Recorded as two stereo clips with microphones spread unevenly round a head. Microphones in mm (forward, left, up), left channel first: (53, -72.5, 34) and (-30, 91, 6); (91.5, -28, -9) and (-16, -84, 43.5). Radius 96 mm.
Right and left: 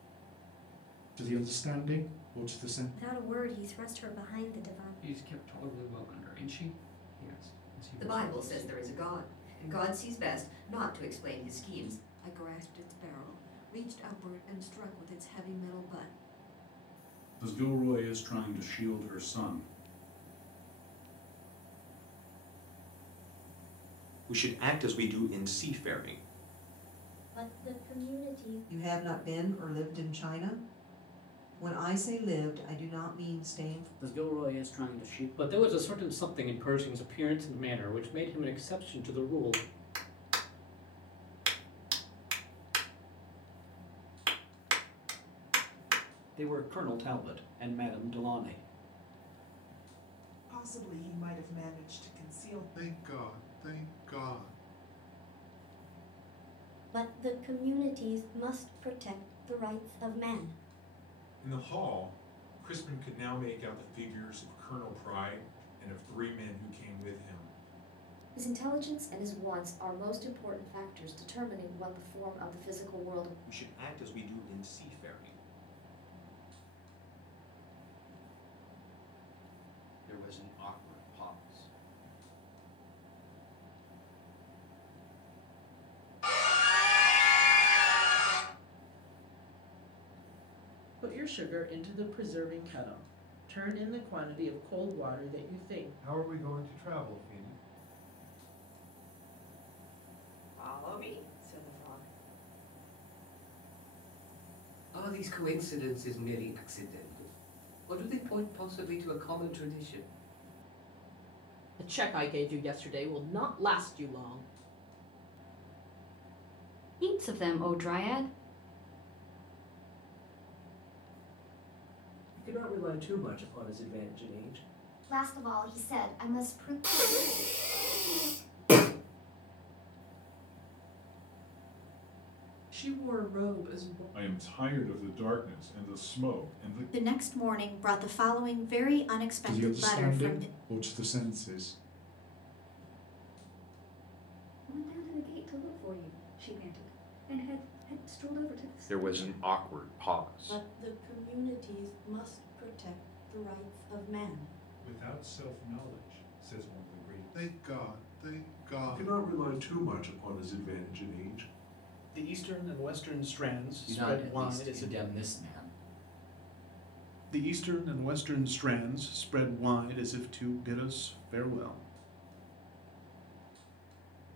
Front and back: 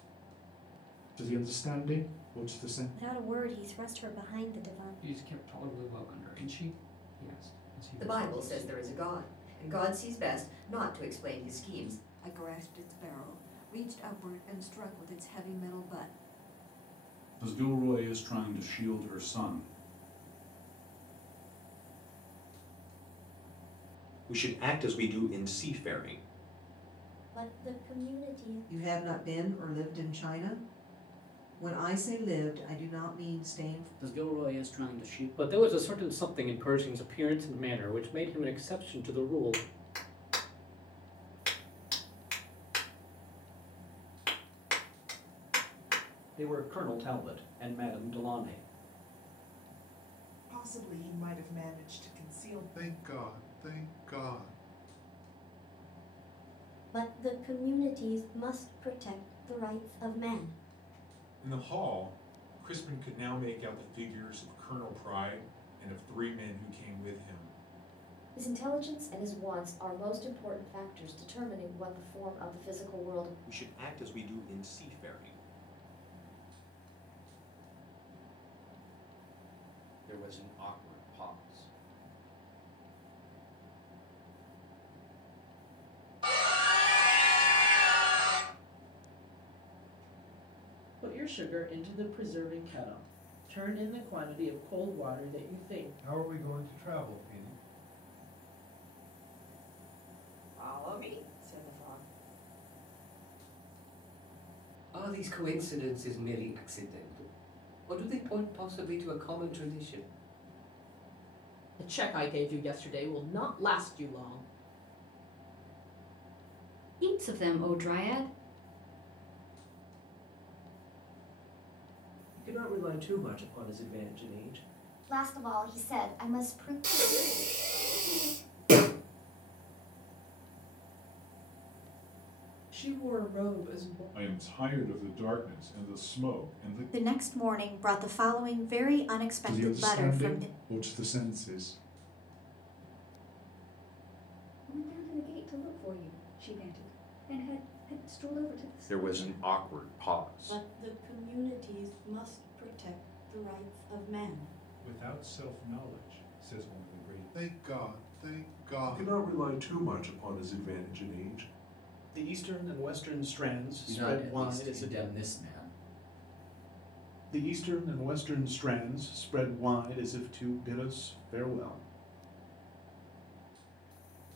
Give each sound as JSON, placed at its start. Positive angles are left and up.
{"t": 1.2, "sound": "a man speaking", "azimuth_deg": 85, "distance_m": 1.1}
{"t": 3.0, "sound": "a woman speaking", "azimuth_deg": -105, "distance_m": 0.8}
{"t": 5.0, "sound": "a man speaking", "azimuth_deg": -95, "distance_m": 2.5}
{"t": 8.0, "sound": "a woman speaking", "azimuth_deg": -75, "distance_m": 2.0}
{"t": 12.2, "sound": "a woman speaking", "azimuth_deg": -45, "distance_m": 1.1}
{"t": 17.4, "sound": "a man speaking", "azimuth_deg": -100, "distance_m": 2.0}
{"t": 24.3, "sound": "a man speaking", "azimuth_deg": 115, "distance_m": 0.8}
{"t": 27.3, "sound": "a woman speaking", "azimuth_deg": -80, "distance_m": 1.9}
{"t": 28.7, "sound": "a woman speaking", "azimuth_deg": -170, "distance_m": 1.3}
{"t": 34.0, "sound": "a man speaking", "azimuth_deg": -145, "distance_m": 0.9}
{"t": 35.4, "sound": "a man speaking", "azimuth_deg": -70, "distance_m": 1.7}
{"t": 39.5, "sound": "a clap", "azimuth_deg": 110, "distance_m": 0.9}
{"t": 46.4, "sound": "a man speaking", "azimuth_deg": 110, "distance_m": 0.7}
{"t": 50.5, "sound": "a woman speaking", "azimuth_deg": -120, "distance_m": 1.1}
{"t": 52.8, "sound": "a man speaking", "azimuth_deg": -45, "distance_m": 1.4}
{"t": 56.9, "sound": "a woman speaking", "azimuth_deg": 75, "distance_m": 0.8}
{"t": 61.4, "sound": "a man speaking", "azimuth_deg": -100, "distance_m": 2.0}
{"t": 68.4, "sound": "a woman speaking", "azimuth_deg": 110, "distance_m": 0.8}
{"t": 73.5, "sound": "a man speaking", "azimuth_deg": -55, "distance_m": 1.6}
{"t": 80.1, "sound": "a man speaking", "azimuth_deg": -85, "distance_m": 2.5}
{"t": 86.2, "sound": "a scream", "azimuth_deg": -95, "distance_m": 2.0}
{"t": 91.0, "sound": "a woman speaking", "azimuth_deg": 150, "distance_m": 0.5}
{"t": 96.0, "sound": "a man speaking", "azimuth_deg": 165, "distance_m": 1.5}
{"t": 100.6, "sound": "a woman speaking", "azimuth_deg": -80, "distance_m": 1.9}
{"t": 104.9, "sound": "a man speaking", "azimuth_deg": -85, "distance_m": 2.0}
{"t": 111.8, "sound": "a woman speaking", "azimuth_deg": 75, "distance_m": 0.5}
{"t": 117.0, "sound": "a woman speaking", "azimuth_deg": -170, "distance_m": 0.7}
{"t": 122.4, "sound": "a man speaking", "azimuth_deg": -135, "distance_m": 1.3}
{"t": 125.1, "sound": "a woman speaking", "azimuth_deg": -70, "distance_m": 2.0}
{"t": 126.8, "sound": "breathing", "azimuth_deg": -175, "distance_m": 0.5}
{"t": 132.7, "sound": "a woman speaking", "azimuth_deg": 85, "distance_m": 1.2}
{"t": 134.1, "sound": "a man speaking", "azimuth_deg": 170, "distance_m": 0.9}
{"t": 136.9, "sound": "a woman speaking", "azimuth_deg": -65, "distance_m": 0.7}
{"t": 139.5, "sound": "a man speaking", "azimuth_deg": 170, "distance_m": 0.7}
{"t": 144.7, "sound": "a woman speaking", "azimuth_deg": 90, "distance_m": 0.8}
{"t": 148.9, "sound": "a man speaking", "azimuth_deg": 50, "distance_m": 0.5}
{"t": 150.5, "sound": "a woman speaking", "azimuth_deg": -120, "distance_m": 1.3}
{"t": 154.8, "sound": "a man speaking", "azimuth_deg": -95, "distance_m": 2.5}
{"t": 157.3, "sound": "a man speaking", "azimuth_deg": -95, "distance_m": 1.6}
{"t": 158.9, "sound": "a man speaking", "azimuth_deg": -75, "distance_m": 2.0}
{"t": 162.1, "sound": "a man speaking", "azimuth_deg": -85, "distance_m": 1.8}
{"t": 163.9, "sound": "a man speaking", "azimuth_deg": 170, "distance_m": 1.1}
{"t": 167.3, "sound": "a man speaking", "azimuth_deg": 130, "distance_m": 0.6}